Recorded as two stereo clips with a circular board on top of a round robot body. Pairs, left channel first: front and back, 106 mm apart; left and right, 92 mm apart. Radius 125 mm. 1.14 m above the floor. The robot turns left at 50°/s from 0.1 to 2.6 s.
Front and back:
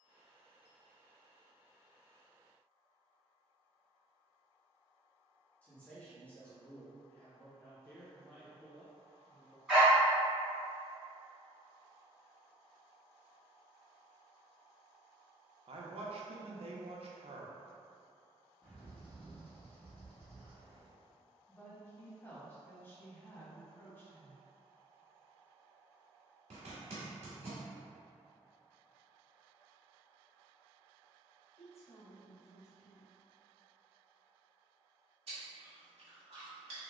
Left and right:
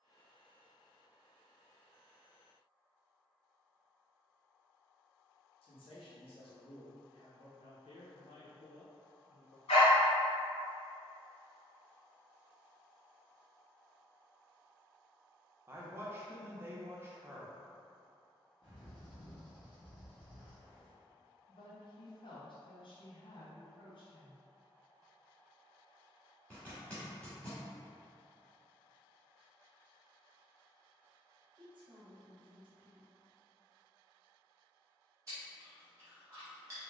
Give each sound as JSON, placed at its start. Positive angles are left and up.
{"t": 5.6, "sound": "a man speaking", "azimuth_deg": 80, "distance_m": 1.2}
{"t": 7.6, "sound": "a man speaking", "azimuth_deg": 80, "distance_m": 0.5}
{"t": 9.7, "sound": "a dog barking", "azimuth_deg": 100, "distance_m": 1.3}
{"t": 15.7, "sound": "a man speaking", "azimuth_deg": -155, "distance_m": 0.7}
{"t": 18.6, "sound": "a bird", "azimuth_deg": 75, "distance_m": 0.8}
{"t": 21.5, "sound": "a woman speaking", "azimuth_deg": 70, "distance_m": 1.5}
{"t": 26.5, "sound": "a zipper", "azimuth_deg": 170, "distance_m": 1.2}
{"t": 31.6, "sound": "a woman speaking", "azimuth_deg": -65, "distance_m": 1.2}
{"t": 35.3, "sound": "chewing", "azimuth_deg": -150, "distance_m": 0.6}